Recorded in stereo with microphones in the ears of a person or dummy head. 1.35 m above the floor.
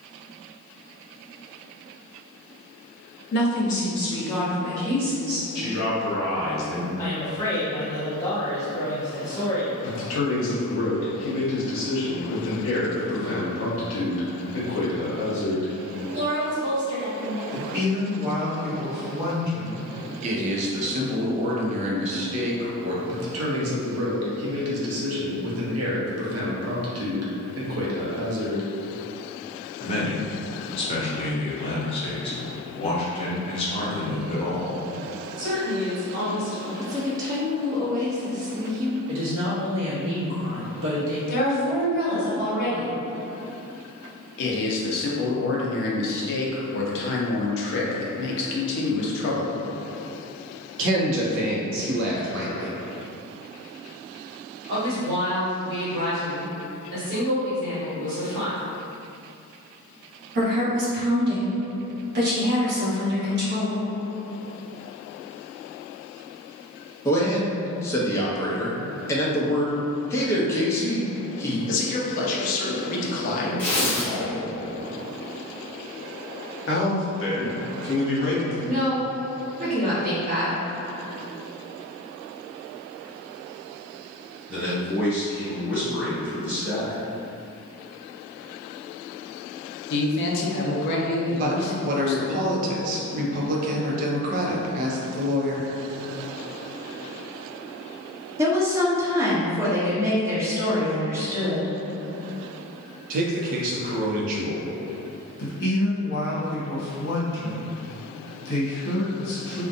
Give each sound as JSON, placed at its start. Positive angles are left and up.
{"t": 3.3, "sound": "a woman speaking", "side_deg": 55, "distance_m": 0.7}
{"t": 5.5, "sound": "a man speaking", "side_deg": 50, "distance_m": 1.2}
{"t": 7.0, "sound": "a woman speaking", "side_deg": 20, "distance_m": 0.9}
{"t": 9.8, "sound": "a man speaking", "side_deg": 75, "distance_m": 0.6}
{"t": 16.1, "sound": "a woman speaking", "side_deg": -55, "distance_m": 1.2}
{"t": 17.5, "sound": "a man speaking", "side_deg": -10, "distance_m": 0.8}
{"t": 20.2, "sound": "a man speaking", "side_deg": -40, "distance_m": 0.5}
{"t": 23.1, "sound": "a man speaking", "side_deg": -70, "distance_m": 0.7}
{"t": 29.8, "sound": "a man speaking", "side_deg": 30, "distance_m": 0.6}
{"t": 35.4, "sound": "a woman speaking", "side_deg": -70, "distance_m": 1.4}
{"t": 36.8, "sound": "a woman speaking", "side_deg": -20, "distance_m": 0.6}
{"t": 39.1, "sound": "a woman speaking", "side_deg": -65, "distance_m": 0.8}
{"t": 41.3, "sound": "a woman speaking", "side_deg": 45, "distance_m": 1.1}
{"t": 44.4, "sound": "a man speaking", "side_deg": 55, "distance_m": 0.5}
{"t": 50.8, "sound": "a man speaking", "side_deg": -75, "distance_m": 0.8}
{"t": 54.7, "sound": "a woman speaking", "side_deg": -65, "distance_m": 1.2}
{"t": 60.4, "sound": "a woman speaking", "side_deg": -55, "distance_m": 1.0}
{"t": 67.0, "sound": "a man speaking", "side_deg": 10, "distance_m": 0.5}
{"t": 71.7, "sound": "a man speaking", "side_deg": 40, "distance_m": 0.6}
{"t": 73.6, "sound": "tearing paper", "side_deg": 10, "distance_m": 0.6}
{"t": 76.7, "sound": "a man speaking", "side_deg": 60, "distance_m": 0.9}
{"t": 78.6, "sound": "a woman speaking", "side_deg": -40, "distance_m": 0.8}
{"t": 84.5, "sound": "a man speaking", "side_deg": -10, "distance_m": 1.4}
{"t": 89.9, "sound": "a man speaking", "side_deg": 55, "distance_m": 0.5}
{"t": 91.4, "sound": "a woman speaking", "side_deg": -50, "distance_m": 0.5}
{"t": 98.4, "sound": "a woman speaking", "side_deg": -15, "distance_m": 0.8}
{"t": 103.1, "sound": "a man speaking", "side_deg": -50, "distance_m": 0.5}
{"t": 105.4, "sound": "a man speaking", "side_deg": 60, "distance_m": 0.7}